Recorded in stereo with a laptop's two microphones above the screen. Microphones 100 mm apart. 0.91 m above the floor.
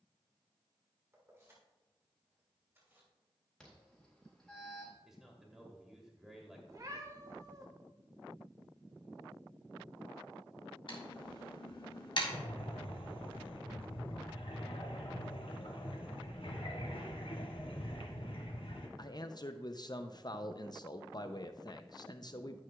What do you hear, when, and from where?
1.1 s keys jangling: 30° right (ahead or behind), 1.7 m; by 3.1 s 20° right (ahead or behind), 3 m
3.6 s an alarm: 5° left (ahead or behind), 4 m
5.0 s a man speaking: 5° right (ahead or behind), 2.5 m
6.7 s a cat meowing: 35° right (ahead or behind), 1.4 m
10.9 s typing on a keyboard: 55° left (ahead or behind), 1.7 m
12.3 s breathing: 70° left (ahead or behind), 1.7 m
19.0 s a man speaking: 45° left (ahead or behind), 0.6 m